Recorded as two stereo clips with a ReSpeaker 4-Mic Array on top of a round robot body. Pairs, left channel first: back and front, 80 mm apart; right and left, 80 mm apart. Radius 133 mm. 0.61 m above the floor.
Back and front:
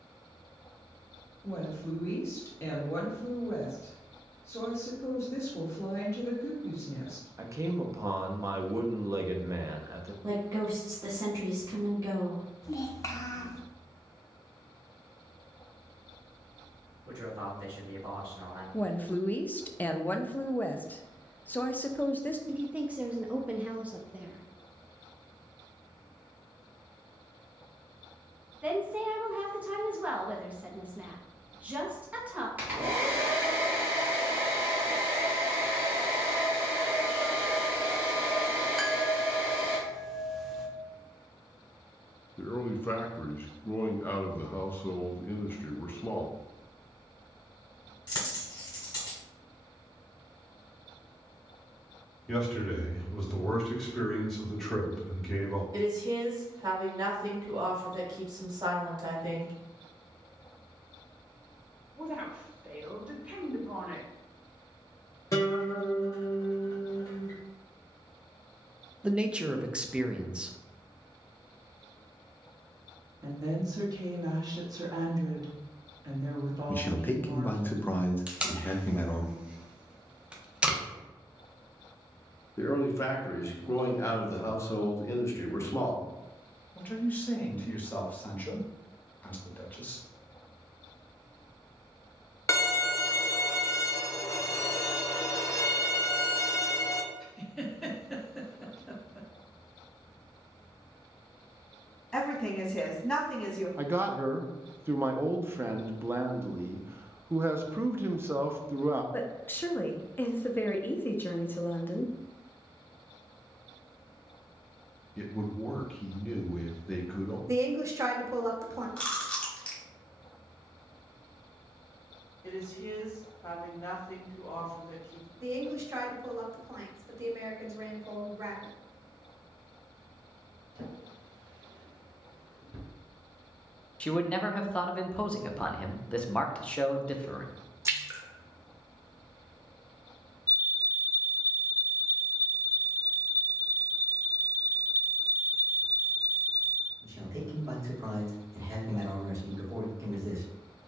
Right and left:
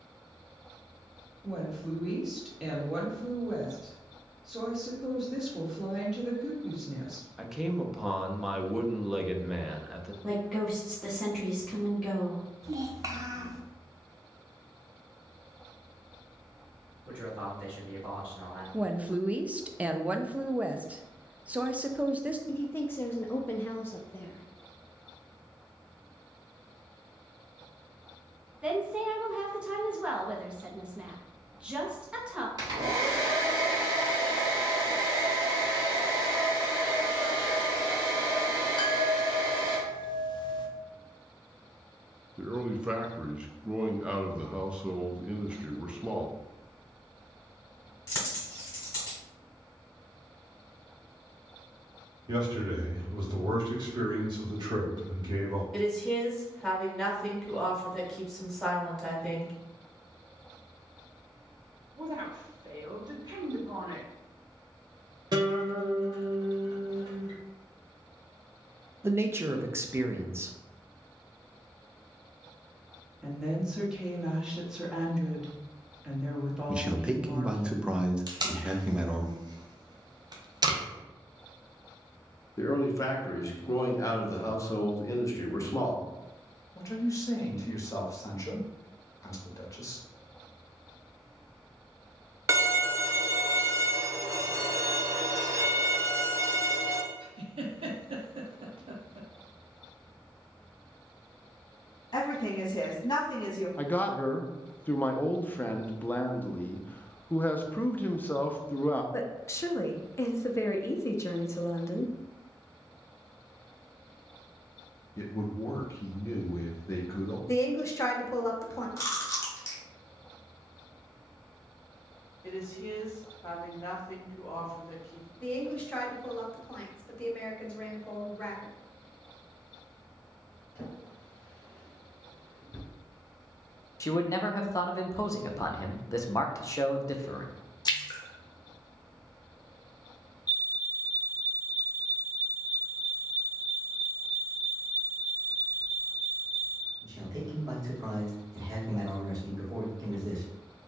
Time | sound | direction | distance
1.4 | a woman speaking | 170° left | 1.3 m
7.4 | a man speaking | 5° left | 0.7 m
10.2 | a woman speaking | straight ahead | 1.2 m
12.6 | a child speaking | 135° left | 0.7 m
17.1 | a man speaking | 25° left | 1.8 m
18.7 | a woman speaking | 145° left | 0.5 m
22.5 | a woman speaking | 60° right | 0.6 m
28.6 | a woman speaking | 35° left | 0.8 m
32.6 | a hair dryer | 65° left | 1.7 m
38.8 | a chime | 90° right | 0.7 m
42.4 | a man speaking | 155° left | 0.6 m
48.1 | a dropped coin | 145° right | 1.6 m
52.3 | a man speaking | 95° left | 1.6 m
55.7 | a woman speaking | 5° right | 1.8 m
62.0 | a woman speaking | 75° left | 1.6 m
65.3 | a guitar | 130° left | 0.6 m
69.0 | a man speaking | 70° left | 0.6 m
73.2 | a woman speaking | 10° left | 1.3 m
76.7 | a man speaking | 155° left | 0.7 m
78.3 | tape being pulled | 75° left | 0.9 m
82.6 | a man speaking | 130° right | 0.9 m
86.8 | a man speaking | 120° right | 1.1 m
92.5 | a violin | 135° left | 0.6 m
97.2 | a giggle | 90° left | 0.5 m
102.1 | a woman speaking | 110° right | 1.2 m
103.8 | a man speaking | 40° right | 0.6 m
109.1 | a woman speaking | 125° right | 0.6 m
115.2 | a man speaking | 100° right | 0.7 m
117.5 | a woman speaking | 45° right | 0.8 m
119.0 | chewing | 115° right | 1.4 m
122.4 | a woman speaking | 140° right | 1.6 m
125.4 | a woman speaking | 25° right | 1.4 m
130.8 | a drawer | 20° right | 1.1 m
134.0 | a man speaking | 110° right | 0.7 m
137.8 | a splash | 55° right | 0.7 m
140.5 | a fire alarm | 30° left | 1.9 m
147.0 | a man speaking | 50° left | 1.3 m